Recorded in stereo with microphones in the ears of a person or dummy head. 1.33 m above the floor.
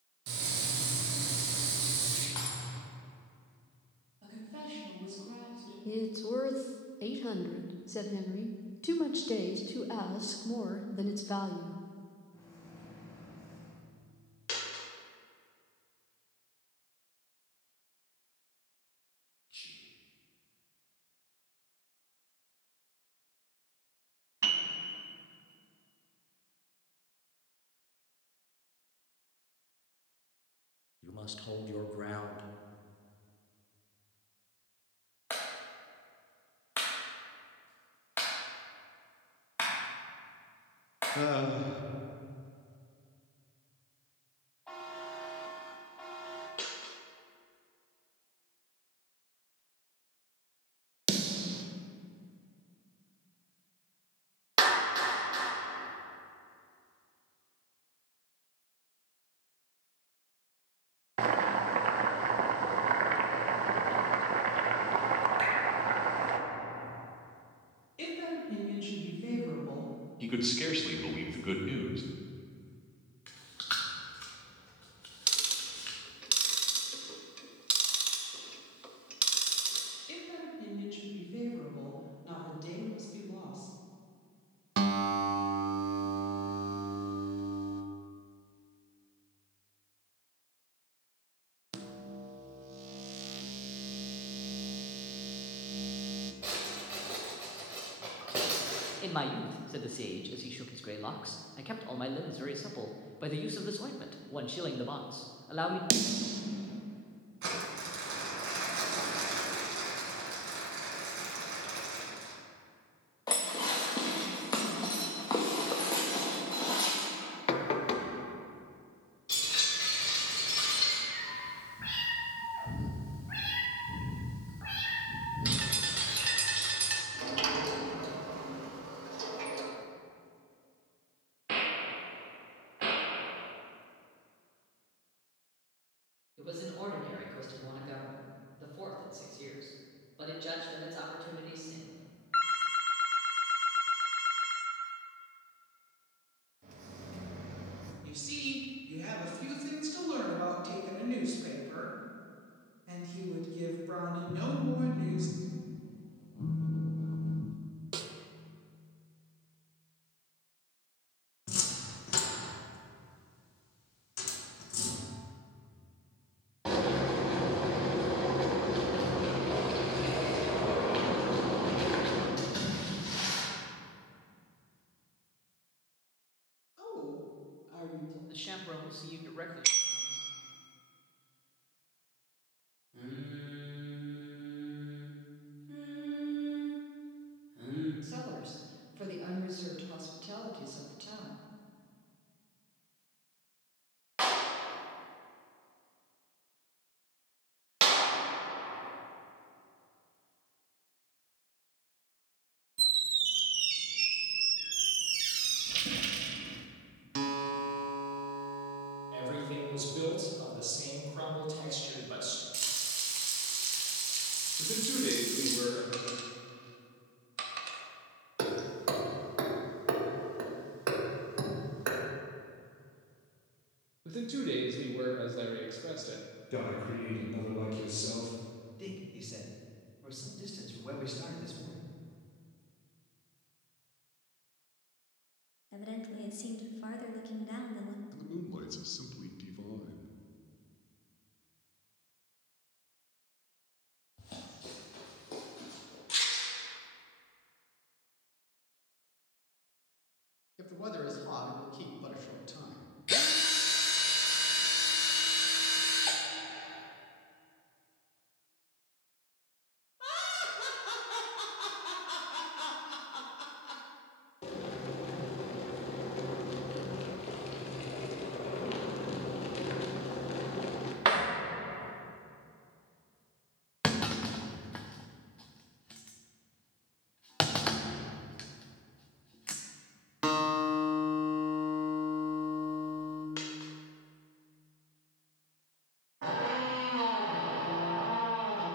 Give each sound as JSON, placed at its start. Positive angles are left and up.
{"t": 0.3, "sound": "frying", "side_deg": -60, "distance_m": 2.0}
{"t": 2.4, "sound": "breaking glass", "side_deg": 20, "distance_m": 1.1}
{"t": 4.2, "sound": "a woman speaking", "side_deg": -40, "distance_m": 3.0}
{"t": 5.8, "sound": "a woman speaking", "side_deg": 15, "distance_m": 0.6}
{"t": 12.3, "sound": "a microwave", "side_deg": 20, "distance_m": 1.5}
{"t": 14.5, "sound": "a dropped coin", "side_deg": 60, "distance_m": 2.0}
{"t": 19.5, "sound": "whispering", "side_deg": 25, "distance_m": 1.7}
{"t": 24.4, "sound": "a piano", "side_deg": -15, "distance_m": 1.7}
{"t": 31.0, "sound": "a man speaking", "side_deg": 60, "distance_m": 0.7}
{"t": 35.3, "sound": "a clap", "side_deg": 15, "distance_m": 1.4}
{"t": 41.1, "sound": "laughter", "side_deg": 65, "distance_m": 1.0}
{"t": 44.7, "sound": "a buzzer", "side_deg": 5, "distance_m": 1.1}
{"t": 46.6, "sound": "a dropped coin", "side_deg": 15, "distance_m": 1.6}
{"t": 51.1, "sound": "a snare drum", "side_deg": -30, "distance_m": 0.8}
{"t": 54.6, "sound": "a clap", "side_deg": -25, "distance_m": 1.6}
{"t": 61.2, "sound": "boiling", "side_deg": -40, "distance_m": 0.6}
{"t": 65.4, "sound": "dripping", "side_deg": -35, "distance_m": 1.4}
{"t": 68.0, "sound": "a woman speaking", "side_deg": 40, "distance_m": 1.6}
{"t": 70.2, "sound": "a man speaking", "side_deg": 5, "distance_m": 1.3}
{"t": 73.3, "sound": "chewing", "side_deg": 10, "distance_m": 1.0}
{"t": 75.3, "sound": "ticking", "side_deg": -5, "distance_m": 0.7}
{"t": 80.1, "sound": "a woman speaking", "side_deg": 35, "distance_m": 3.0}
{"t": 84.8, "sound": "a guitar", "side_deg": -60, "distance_m": 0.8}
{"t": 91.7, "sound": "a microwave", "side_deg": -40, "distance_m": 0.5}
{"t": 96.4, "sound": "a drawer", "side_deg": -10, "distance_m": 1.5}
{"t": 99.0, "sound": "a man speaking", "side_deg": 5, "distance_m": 0.5}
{"t": 105.9, "sound": "a snare drum", "side_deg": -50, "distance_m": 0.8}
{"t": 107.4, "sound": "crumpling", "side_deg": -65, "distance_m": 2.5}
{"t": 113.3, "sound": "dishes clattering", "side_deg": 20, "distance_m": 1.3}
{"t": 117.5, "sound": "knocking", "side_deg": 35, "distance_m": 0.6}
{"t": 119.3, "sound": "a chime", "side_deg": 25, "distance_m": 3.0}
{"t": 121.1, "sound": "a cat meowing", "side_deg": 15, "distance_m": 2.0}
{"t": 125.5, "sound": "a bird", "side_deg": -5, "distance_m": 0.6}
{"t": 127.1, "sound": "a sliding door", "side_deg": -75, "distance_m": 1.3}
{"t": 131.5, "sound": "a gunshot", "side_deg": -45, "distance_m": 1.2}
{"t": 136.4, "sound": "a man speaking", "side_deg": -35, "distance_m": 2.0}
{"t": 142.3, "sound": "a phone ringing", "side_deg": 10, "distance_m": 0.6}
{"t": 146.6, "sound": "a microwave", "side_deg": -40, "distance_m": 1.1}
{"t": 148.0, "sound": "a woman speaking", "side_deg": -65, "distance_m": 2.0}
{"t": 154.3, "sound": "a phone buzzing", "side_deg": 40, "distance_m": 0.5}
{"t": 157.9, "sound": "a snare drum", "side_deg": -25, "distance_m": 0.5}
{"t": 161.5, "sound": "a cupboard door", "side_deg": 50, "distance_m": 1.0}
{"t": 166.7, "sound": "boiling", "side_deg": -5, "distance_m": 1.9}
{"t": 172.4, "sound": "a splash", "side_deg": 25, "distance_m": 2.5}
{"t": 176.8, "sound": "a woman speaking", "side_deg": 75, "distance_m": 3.0}
{"t": 178.3, "sound": "a man speaking", "side_deg": 10, "distance_m": 1.1}
{"t": 179.6, "sound": "a bell", "side_deg": -60, "distance_m": 0.7}
{"t": 182.9, "sound": "singing", "side_deg": -40, "distance_m": 2.5}
{"t": 188.0, "sound": "a woman speaking", "side_deg": -40, "distance_m": 1.6}
{"t": 194.2, "sound": "a clap", "side_deg": -10, "distance_m": 1.0}
{"t": 197.8, "sound": "a clap", "side_deg": -35, "distance_m": 1.7}
{"t": 202.8, "sound": "a squeak", "side_deg": -45, "distance_m": 0.6}
{"t": 207.2, "sound": "a guitar", "side_deg": -50, "distance_m": 0.6}
{"t": 209.1, "sound": "a man speaking", "side_deg": -80, "distance_m": 2.5}
{"t": 212.5, "sound": "frying", "side_deg": -50, "distance_m": 1.2}
{"t": 214.6, "sound": "a man speaking", "side_deg": 15, "distance_m": 1.8}
{"t": 215.9, "sound": "a dropped coin", "side_deg": -50, "distance_m": 0.9}
{"t": 218.4, "sound": "hammering", "side_deg": -80, "distance_m": 1.3}
{"t": 224.1, "sound": "a man speaking", "side_deg": -40, "distance_m": 0.7}
{"t": 226.5, "sound": "a man speaking", "side_deg": 60, "distance_m": 1.3}
{"t": 228.8, "sound": "a man speaking", "side_deg": 5, "distance_m": 2.5}
{"t": 235.7, "sound": "a woman speaking", "side_deg": 75, "distance_m": 1.2}
{"t": 238.1, "sound": "a man speaking", "side_deg": 65, "distance_m": 0.9}
{"t": 244.2, "sound": "running footsteps", "side_deg": 45, "distance_m": 1.8}
{"t": 246.1, "sound": "a camera shutter", "side_deg": 35, "distance_m": 3.0}
{"t": 250.6, "sound": "a man speaking", "side_deg": 70, "distance_m": 1.6}
{"t": 253.1, "sound": "a drill", "side_deg": 25, "distance_m": 0.6}
{"t": 260.0, "sound": "laughter", "side_deg": 35, "distance_m": 1.3}
{"t": 264.4, "sound": "boiling", "side_deg": 30, "distance_m": 0.6}
{"t": 271.1, "sound": "a door slam", "side_deg": -25, "distance_m": 1.3}
{"t": 273.8, "sound": "a clunk", "side_deg": 10, "distance_m": 0.5}
{"t": 280.2, "sound": "a guitar", "side_deg": -5, "distance_m": 0.9}
{"t": 283.4, "sound": "a dropped coin", "side_deg": 20, "distance_m": 0.7}
{"t": 286.2, "sound": "a squeak", "side_deg": -65, "distance_m": 3.0}